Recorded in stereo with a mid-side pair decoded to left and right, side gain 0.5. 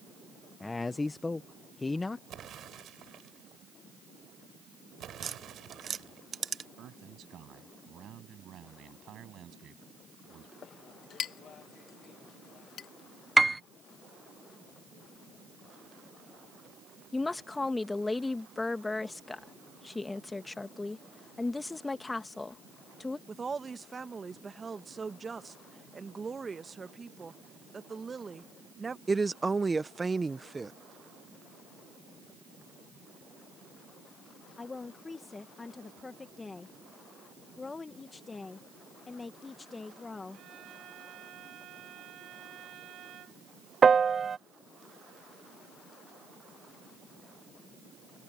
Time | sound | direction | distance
0.6 | a man speaking | 25° left | ?
2.3 | an explosion | 55° right | ?
5.2 | tapping | 40° right | ?
6.8 | a man speaking | 60° right | ?
10.6 | a clink | 55° left | ?
13.4 | a piano | 10° right | ?
17.1 | a woman speaking | 20° left | ?
23.3 | a woman speaking | 25° right | ?
29.1 | a woman speaking | 20° right | ?
34.6 | a woman speaking | 25° left | ?
40.3 | a violin | 60° right | ?
43.8 | a piano | 30° right | ?